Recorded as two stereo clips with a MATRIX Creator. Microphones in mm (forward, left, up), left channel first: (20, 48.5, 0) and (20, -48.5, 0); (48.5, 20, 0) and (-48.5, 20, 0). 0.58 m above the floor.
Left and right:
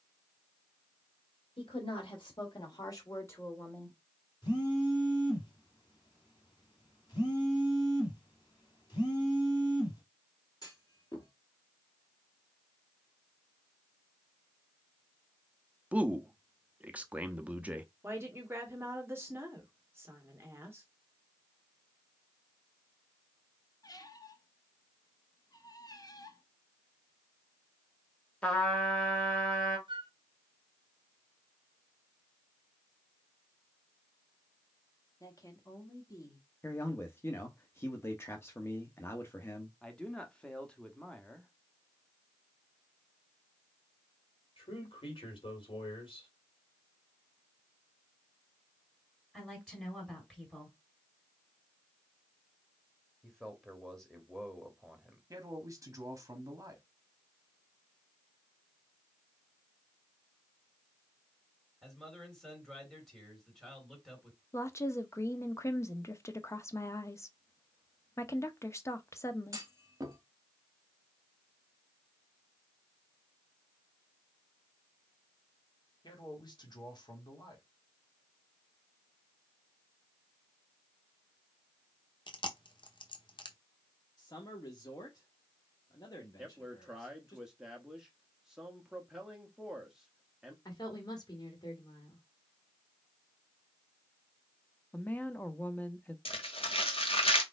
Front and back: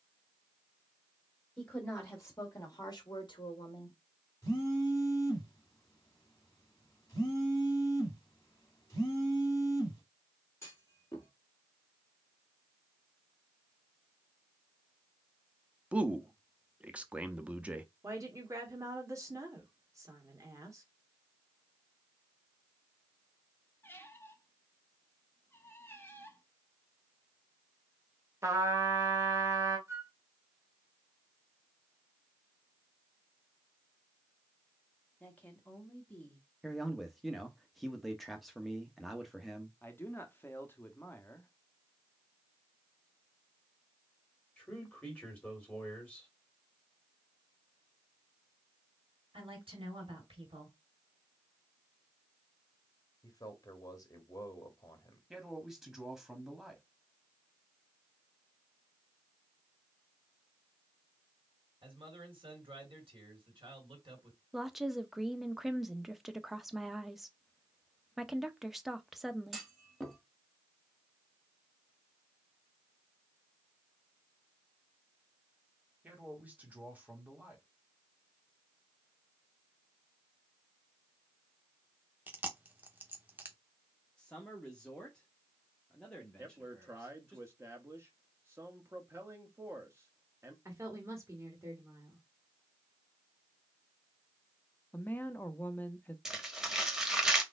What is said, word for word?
He could not have spoken a harsh word to a woman. "Boo!" exclaimed the Blue Jay. "Why didn't you grab him out of the snow?" Simon asked. That can only be. Carry on with, you know, he would lay traps for me, and I would for him. I do not fail to admire. Shrewd creatures, those lawyers. I like to know about people. He felt there was a woe upon him. He had always to draw from the life. As mother and son dried their tears, the child looked up with... Blotches of green and crimson drifted across my eyes. My conductor stopped suddenly. He had always to draw from the life. Summer resort? Another invention. Hitler tried to establish some propelling force. And I felt we must be near to thirty mile. A man or woman had...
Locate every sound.
1.6 s a woman speaking: 70° left, 2 m; by 4.0 s 15° left, 1.7 m
4.4 s a phone buzzing: 55° left, 2.5 m
10.6 s a clunk: 60° left, 2 m
15.9 s a man speaking: 130° right, 0.6 m
18.0 s a woman speaking: 140° right, 1.4 m
23.8 s a squeak: 60° left, 0.7 m
28.4 s a trumpet: 155° left, 1.3 m
29.9 s a flute: 120° right, 0.8 m
35.2 s a woman speaking: 65° left, 1.4 m
36.6 s a man speaking: 90° left, 0.7 m
39.8 s a man speaking: 25° left, 1.0 m
44.6 s a man speaking: 75° left, 2 m
49.3 s a woman speaking: straight behind, 2.5 m
53.2 s a man speaking: 5° left, 1.2 m
55.3 s a man speaking: 95° right, 1.3 m
61.8 s a man speaking: 175° left, 2.5 m
64.5 s a woman speaking: 95° left, 0.6 m
69.5 s a clunk: 90° right, 1.1 m
76.0 s a man speaking: 110° left, 1.7 m
82.3 s chewing: 110° left, 0.9 m
84.2 s a man speaking: 80° left, 1.1 m
86.4 s a man speaking: 165° right, 0.9 m
90.7 s a woman speaking: 125° left, 1.5 m
94.9 s a woman speaking: 40° left, 0.6 m
96.2 s crumpling: 95° left, 1.2 m